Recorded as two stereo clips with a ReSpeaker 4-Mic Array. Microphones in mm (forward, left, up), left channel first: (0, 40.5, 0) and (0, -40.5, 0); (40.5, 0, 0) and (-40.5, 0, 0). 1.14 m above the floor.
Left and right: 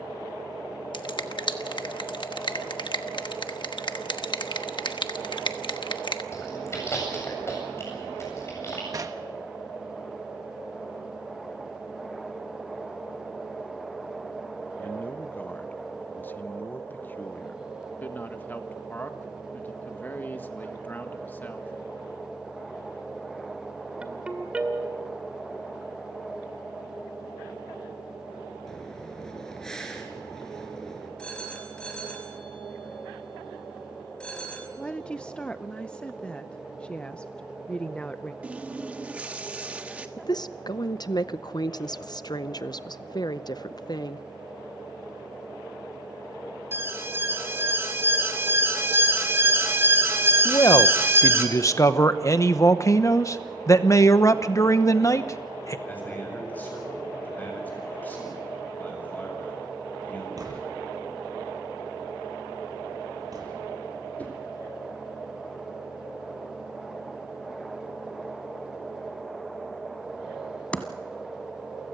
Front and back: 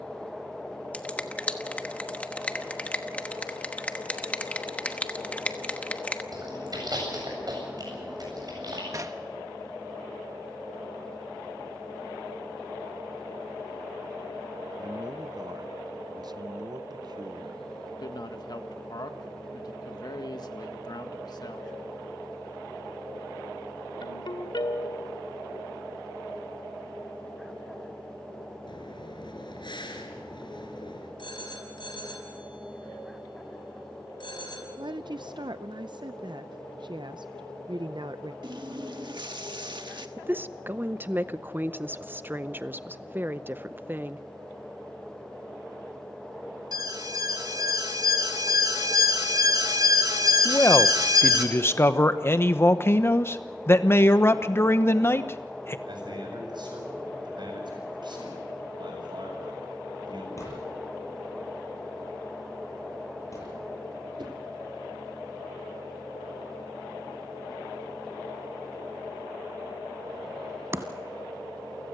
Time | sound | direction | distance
0.9 | a finger snap | 75° left | 1.1 m
6.3 | chewing | 145° left | 8 m
8.9 | knocking | 135° right | 1.1 m
14.8 | a man speaking | 155° left | 0.6 m
18.0 | a man speaking | 25° left | 1.6 m
24.0 | a ringtone | 15° right | 2.0 m
28.7 | breathing | 5° left | 3 m
31.2 | a phone ringing | 10° left | 5 m
34.8 | a woman speaking | 165° left | 0.5 m
38.4 | a running tap | 160° right | 1.2 m
40.2 | a woman speaking | 115° left | 0.5 m
46.7 | an alarm | 150° right | 2.5 m
50.5 | a man speaking | 55° left | 1.0 m
55.9 | a man speaking | 160° left | 8 m
60.4 | a thud | 50° right | 8 m
64.2 | a whoosh | 160° left | 3.5 m
70.7 | typing on a keyboard | 155° left | 1.2 m